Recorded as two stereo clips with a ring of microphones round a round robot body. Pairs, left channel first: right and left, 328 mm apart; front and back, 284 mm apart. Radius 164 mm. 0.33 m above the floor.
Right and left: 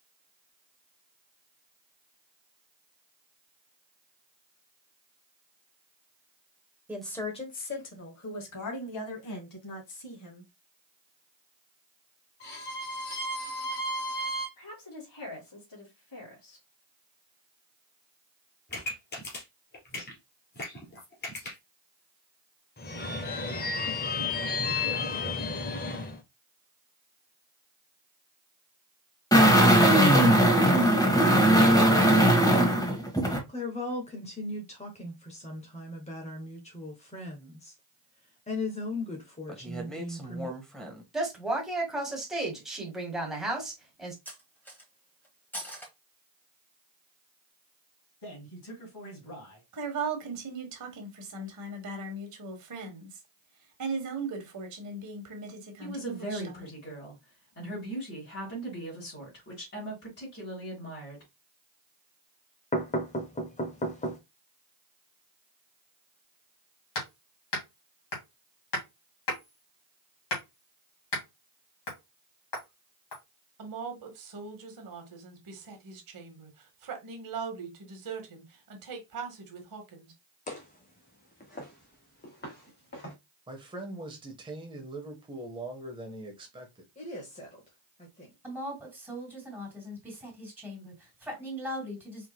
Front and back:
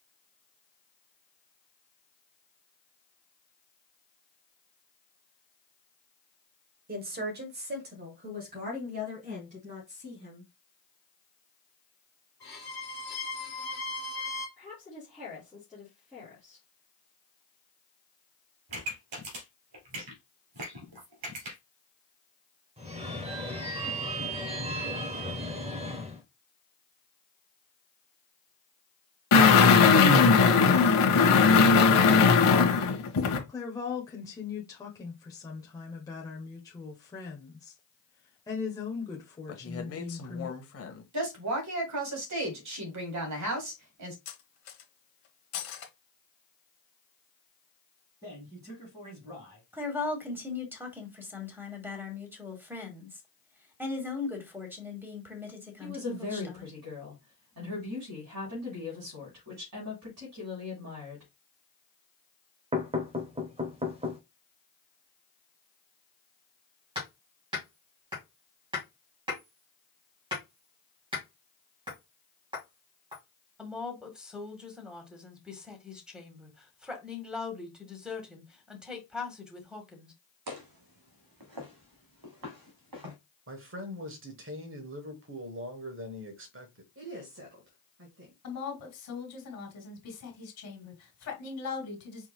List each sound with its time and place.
6.9 s a woman speaking: 170° left, 0.9 m; by 10.5 s 110° right, 3 m
12.4 s a violin: 80° right, 2 m
14.6 s a woman speaking: 90° right, 2.5 m
18.7 s a pop: 150° right, 2 m
22.8 s a phone ringing: 125° right, 0.7 m
29.3 s a drill: 10° right, 1.4 m
33.5 s a woman speaking: 60° right, 0.8 m
39.5 s a man speaking: straight ahead, 1.3 m
41.1 s a woman speaking: straight behind, 1.7 m
44.2 s cutlery clinking: 5° right, 1.2 m
48.2 s a man speaking: 100° right, 2.5 m
49.7 s a woman speaking: 100° left, 1.7 m
55.8 s a woman speaking: 150° right, 2.5 m
62.7 s knocking: 130° right, 0.7 m
67.0 s hammering: 105° right, 2.5 m
73.6 s a woman speaking: 95° left, 1.6 m
80.5 s footsteps: 160° right, 1.0 m; by 83.2 s 150° right, 3 m
83.5 s a man speaking: 160° left, 1.2 m
87.0 s a woman speaking: 150° right, 1.4 m
88.4 s a woman speaking: 5° left, 2.5 m